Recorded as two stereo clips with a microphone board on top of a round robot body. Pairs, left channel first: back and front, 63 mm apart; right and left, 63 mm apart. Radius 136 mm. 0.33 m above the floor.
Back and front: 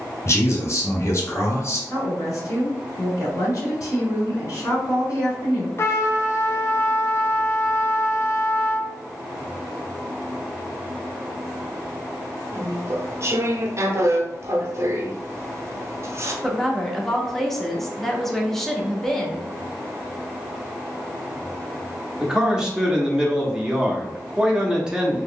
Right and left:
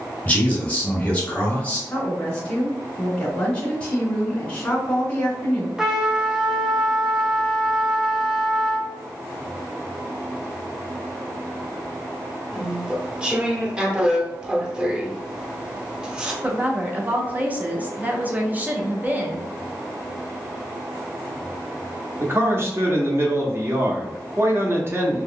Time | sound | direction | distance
0.2 | a man speaking | 155° right | 1.5 m
1.9 | a woman speaking | 170° right | 1.9 m
5.8 | a trumpet | 170° left | 0.8 m
12.5 | chewing | 15° left | 0.8 m
16.4 | a woman speaking | 100° left | 0.9 m
22.2 | a man speaking | 75° left | 1.1 m